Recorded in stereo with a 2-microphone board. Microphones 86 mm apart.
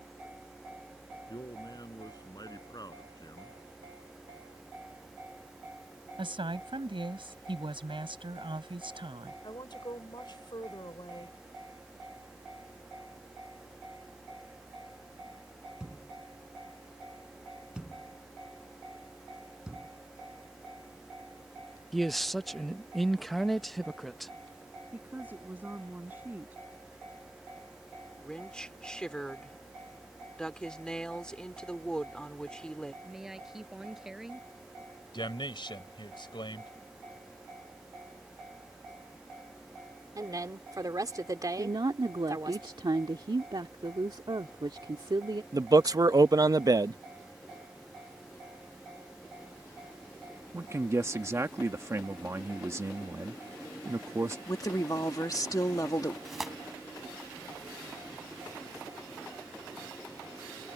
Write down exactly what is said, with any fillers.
The old man was mighty proud of Jim. Aside from this, he was master of his time. I want to go much further away. He is such an incarnate hypocrite. Because it was on one sheet. Wrench shivered, dug his nails into the wood on which he lit. May I keep on caring? Damnation, he exclaimed. And then, for the rest of the day, do not neglect was... each time to heave back the loose earth which concealed the... The books were open on the bed. One can guess exactly the frame of mind he was in when, and of course... With the revolver still leveled at...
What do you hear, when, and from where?
1.3 s a man speaking: 50° left (ahead or behind)
6.2 s a woman speaking: 80° right
9.4 s a woman speaking: 65° left (ahead or behind)
15.8 s a thud: 10° right (ahead or behind)
21.9 s a man speaking: centre (ahead or behind)
24.9 s a woman speaking: 20° right (ahead or behind)
28.2 s a woman speaking: 10° left (ahead or behind)
33.0 s a woman speaking: 5° right (ahead or behind)
35.1 s a man speaking: 70° left (ahead or behind)
40.1 s a woman speaking: 45° right (ahead or behind)
41.6 s a woman speaking: 65° right (ahead or behind)
45.5 s a man speaking: 45° right (ahead or behind)
50.5 s a man speaking: 35° right (ahead or behind)
54.5 s a woman speaking: 45° left (ahead or behind)
56.2 s tearing paper: centre (ahead or behind)